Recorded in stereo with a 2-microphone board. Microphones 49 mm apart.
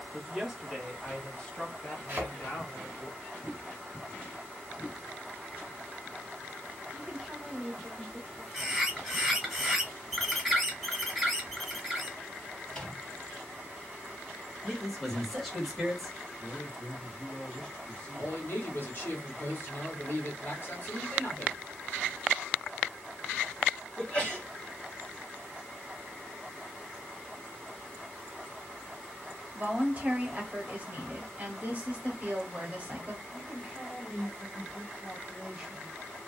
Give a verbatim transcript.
Because yesterday I had struck that man down. Nicholas was in such good spirits. All he needed was a cheerful ghost to now believe it lacks absolutely nothing. Voluntary effort is needed, and this is the field where the psycho...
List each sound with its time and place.
0.1 s a woman speaking: 15° right (ahead or behind), 0.9 m; by 3.1 s 45° left (ahead or behind), 1.5 m
2.1 s a thud: 45° right (ahead or behind), 1.1 m
6.9 s a woman speaking: 15° right (ahead or behind), 1.0 m
8.5 s a bird: centre (ahead or behind), 1.0 m
12.7 s a microwave: 15° left (ahead or behind), 1.6 m
14.6 s a man speaking: centre (ahead or behind), 1.3 m
16.4 s a man speaking: 15° left (ahead or behind), 1.6 m
18.2 s a man speaking: 45° left (ahead or behind), 1.2 m
24.0 s a sneeze: 25° left (ahead or behind), 1.4 m
29.5 s a woman speaking: 30° right (ahead or behind), 1.0 m
33.3 s a woman speaking: 5° right (ahead or behind), 1.2 m